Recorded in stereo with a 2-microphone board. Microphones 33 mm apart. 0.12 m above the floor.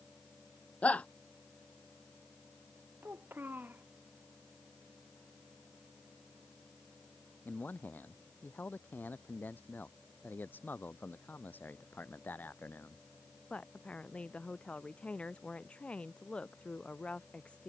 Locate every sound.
0.8 s a shout: 45° left (ahead or behind)
3.0 s a child speaking: 80° right
7.5 s a man speaking: 75° left (ahead or behind)
13.5 s a woman speaking: 35° left (ahead or behind)